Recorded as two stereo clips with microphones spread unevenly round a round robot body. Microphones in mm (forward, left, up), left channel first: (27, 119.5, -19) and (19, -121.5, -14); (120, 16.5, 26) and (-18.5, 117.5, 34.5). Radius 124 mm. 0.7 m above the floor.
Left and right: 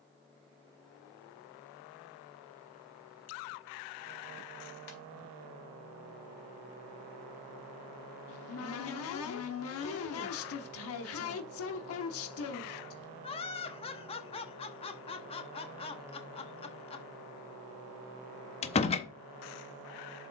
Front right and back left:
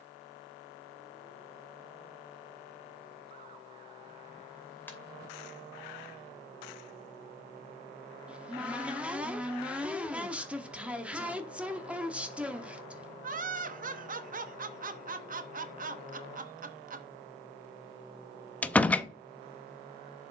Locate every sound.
4.9 s a ringtone: 40° left, 2.5 m
8.3 s a cupboard door: 60° left, 1.0 m
13.2 s laughter: 145° left, 0.9 m
18.6 s a door slam: 40° left, 0.7 m